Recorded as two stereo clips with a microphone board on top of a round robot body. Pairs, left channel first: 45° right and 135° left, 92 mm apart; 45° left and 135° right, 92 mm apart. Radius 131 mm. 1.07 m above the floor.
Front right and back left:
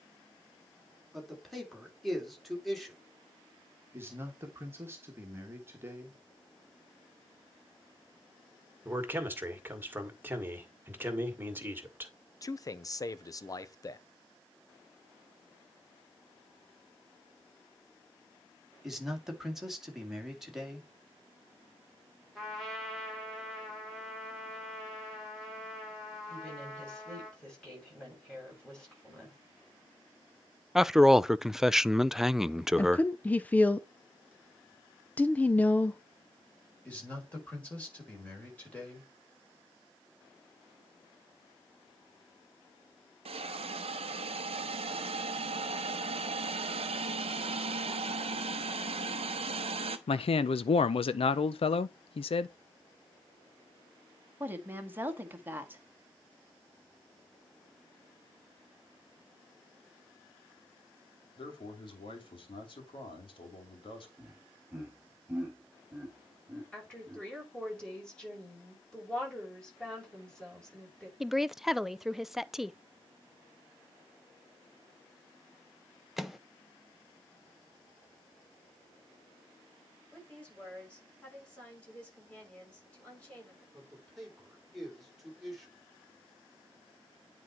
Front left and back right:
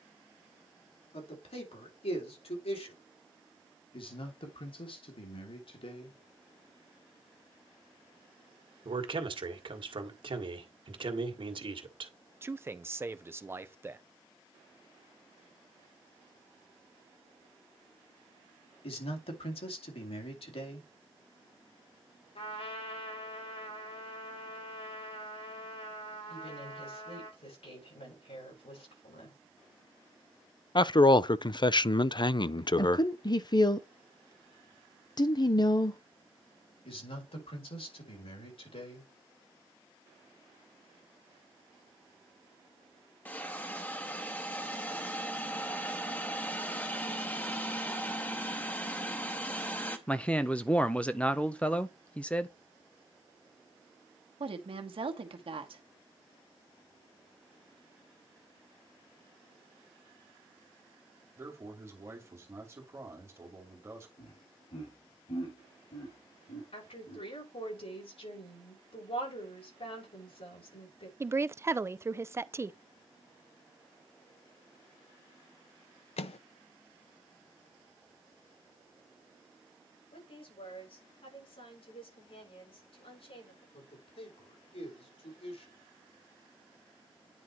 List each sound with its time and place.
1.1 s a man speaking: 45° left, 2.5 m
3.9 s a man speaking: 70° left, 1.6 m
8.8 s a man speaking: 160° right, 1.8 m
12.4 s a man speaking: 80° right, 1.0 m
18.8 s a man speaking: 50° left, 2.5 m
22.4 s a trumpet: 45° left, 3.5 m
26.3 s a woman speaking: 35° left, 6.5 m
30.8 s a man speaking: 50° left, 0.5 m
32.8 s a woman speaking: 25° left, 0.7 m
36.9 s a man speaking: 30° left, 4.5 m
43.2 s a hiss: 115° left, 0.7 m
50.1 s a man speaking: 35° right, 0.5 m
54.4 s a woman speaking: 155° right, 1.4 m
61.4 s a man speaking: 75° right, 2.5 m
64.2 s laughter: 60° left, 2.5 m
66.7 s a woman speaking: 35° left, 6 m
71.2 s a woman speaking: 140° right, 0.6 m
76.2 s a microwave: 45° left, 0.5 m
80.1 s a woman speaking: 30° left, 7 m
83.7 s a man speaking: 45° left, 3.5 m